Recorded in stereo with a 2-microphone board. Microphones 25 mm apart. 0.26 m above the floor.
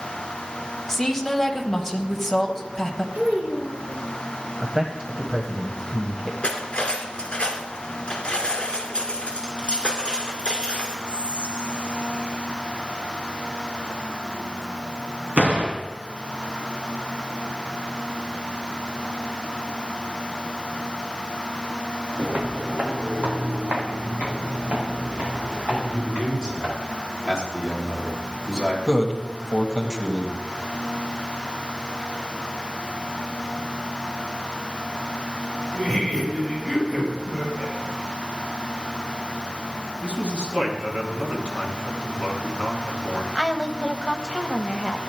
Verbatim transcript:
Season a leg of mutton with salt, pepper. I bet the president communicates. Asked the young mother, whose I could, for countrymen. This was a sight that at another time Captain Blood would not have worn. I only put a cocked hat on their head.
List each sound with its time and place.
0.9 s a woman speaking: 10° left (ahead or behind), 1.5 m
3.1 s a child speaking: 80° right, 4.5 m
4.6 s a man speaking: 30° right (ahead or behind), 1.5 m
6.4 s cutlery clinking: 35° left (ahead or behind), 2.5 m
11.1 s whispering: 65° right (ahead or behind), 3 m
15.4 s a door slam: 70° right (ahead or behind), 2.5 m
22.2 s footsteps: 80° right, 1.1 m
25.7 s a man speaking: 20° right (ahead or behind), 5 m
28.9 s a man speaking: 10° right (ahead or behind), 1.5 m
35.7 s laughter: 30° left (ahead or behind), 5 m
40.0 s a man speaking: 50° right (ahead or behind), 3 m
43.4 s a woman speaking: 20° left (ahead or behind), 1.0 m